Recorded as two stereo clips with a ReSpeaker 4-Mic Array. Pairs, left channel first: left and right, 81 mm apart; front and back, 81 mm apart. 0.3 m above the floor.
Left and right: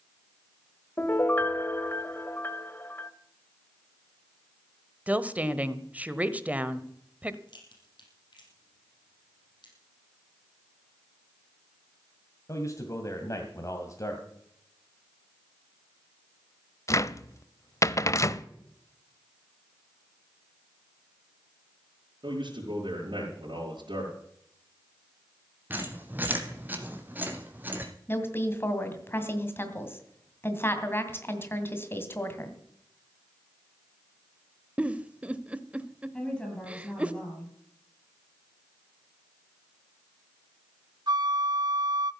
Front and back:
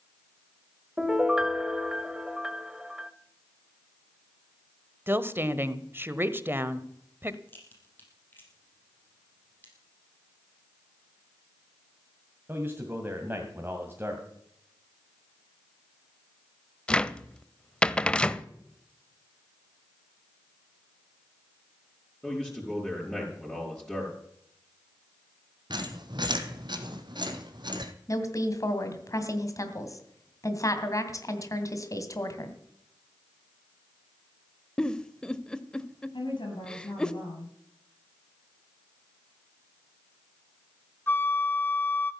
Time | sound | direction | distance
1.0 | a piano | 110° left | 1.0 m
5.1 | a woman speaking | 145° right | 1.0 m
7.5 | a crack | 65° left | 5 m
12.5 | a man speaking | 125° left | 2 m
16.9 | a cupboard door | 70° left | 0.6 m
22.2 | a man speaking | 85° right | 5 m
25.7 | a squeak | 155° right | 1.7 m
28.1 | a woman speaking | 35° left | 2.5 m
34.8 | a giggle | 55° right | 0.7 m
36.1 | a woman speaking | 15° left | 7 m
41.1 | a flute | 65° right | 0.6 m